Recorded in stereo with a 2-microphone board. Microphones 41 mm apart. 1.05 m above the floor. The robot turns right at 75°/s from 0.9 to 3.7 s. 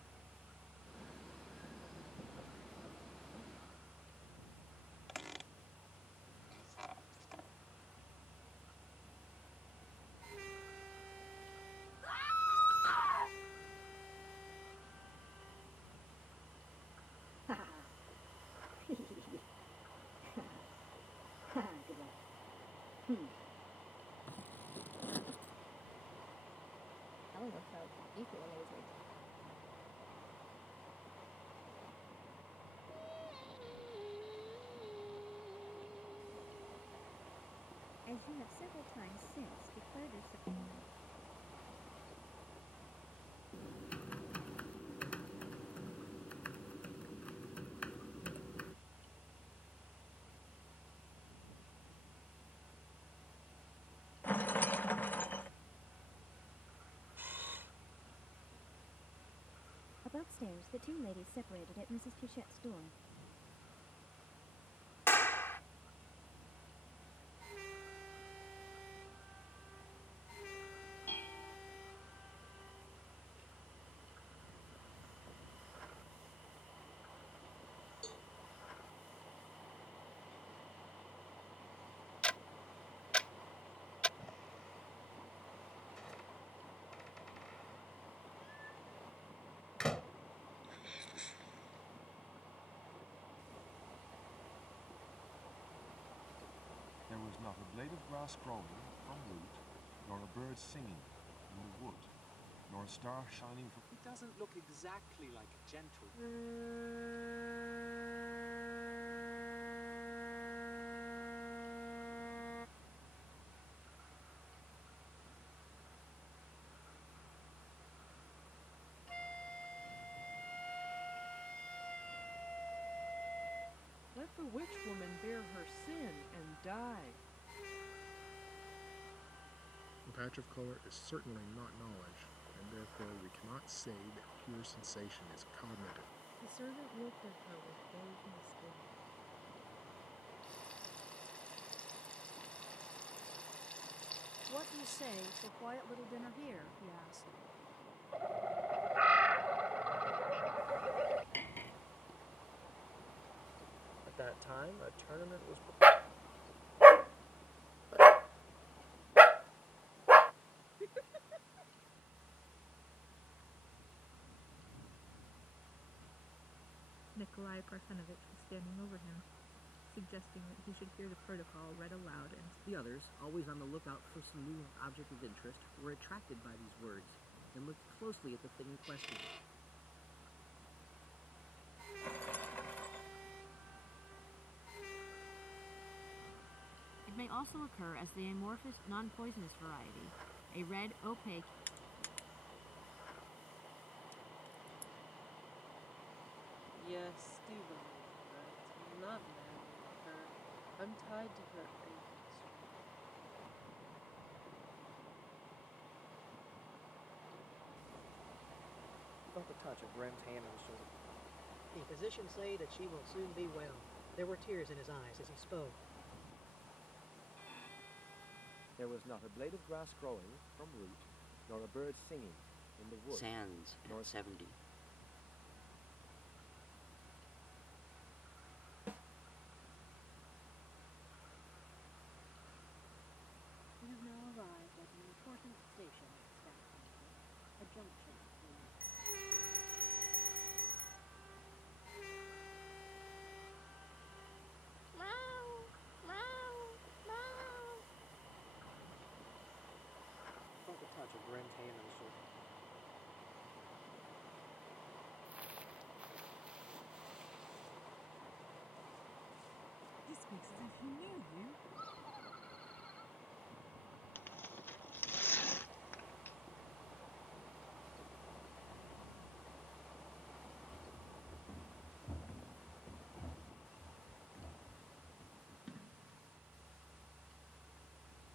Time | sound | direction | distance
5.1 | a squeak | 5° left (ahead or behind) | ?
12.0 | a scream | 50° left (ahead or behind) | ?
17.5 | laughter | 65° right (ahead or behind) | ?
24.3 | scissors | 55° left (ahead or behind) | ?
27.3 | a woman speaking | 15° left (ahead or behind) | ?
32.9 | singing | 15° right (ahead or behind) | ?
38.1 | a woman speaking | 65° left (ahead or behind) | ?
40.5 | a snare drum | 5° left (ahead or behind) | ?
43.5 | typing on a keyboard | 35° left (ahead or behind) | ?
54.2 | a rattle | 50° left (ahead or behind) | ?
57.2 | a camera shutter | 60° right (ahead or behind) | ?
60.0 | a woman speaking | 35° left (ahead or behind) | ?
65.1 | a clap | 85° left | ?
71.1 | dishes clattering | 60° left (ahead or behind) | ?
78.0 | a cowbell | 20° left (ahead or behind) | ?
82.2 | ticking | 30° left (ahead or behind) | ?
84.2 | a door slam | 20° left (ahead or behind) | ?
90.6 | a sneeze | 15° right (ahead or behind) | ?
97.1 | a man speaking | 5° left (ahead or behind) | ?
103.9 | a man speaking | 5° right (ahead or behind) | ?
106.1 | a flute | 50° left (ahead or behind) | ?
119.1 | a flute | 25° left (ahead or behind) | ?
124.2 | a woman speaking | 20° left (ahead or behind) | ?
130.1 | a man speaking | centre (ahead or behind) | ?
136.4 | a woman speaking | 30° right (ahead or behind) | ?
140.4 | frying | 30° left (ahead or behind) | ?
144.5 | a woman speaking | 5° right (ahead or behind) | ?
148.1 | a bird | 35° right (ahead or behind) | ?
151.3 | cutlery clinking | 60° left (ahead or behind) | ?
154.1 | a man speaking | 70° right (ahead or behind) | ?
155.8 | a dog barking | 45° right (ahead or behind) | ?
160.8 | a giggle | 40° right (ahead or behind) | ?
167.2 | a woman speaking | 75° left (ahead or behind) | ?
172.7 | a man speaking | 60° left (ahead or behind) | ?
178.8 | a squeak | 10° right (ahead or behind) | ?
182.0 | a rattle | 60° left (ahead or behind) | ?
187.1 | a woman speaking | 45° left (ahead or behind) | ?
191.7 | crushing | 60° left (ahead or behind) | ?
196.8 | a woman speaking | 15° left (ahead or behind) | ?
209.3 | a man speaking | 60° right (ahead or behind) | ?
211.7 | a man speaking | 30° left (ahead or behind) | ?
217.4 | a violin | 45° left (ahead or behind) | ?
218.8 | a man speaking | 45° left (ahead or behind) | ?
223.1 | a man speaking | 40° left (ahead or behind) | ?
228.9 | a snare drum | 50° right (ahead or behind) | ?
233.8 | a woman speaking | 85° left | ?
238.8 | a bell | 40° left (ahead or behind) | ?
244.9 | a cat meowing | 40° left (ahead or behind) | ?
250.6 | a man speaking | 80° left | ?
255.2 | footsteps | 35° right (ahead or behind) | ?
260.1 | a woman speaking | 85° left | ?
261.8 | laughter | 30° left (ahead or behind) | ?
264.1 | tearing paper | 65° left (ahead or behind) | ?
270.7 | running footsteps | 45° left (ahead or behind) | ?
275.7 | an explosion | 10° right (ahead or behind) | ?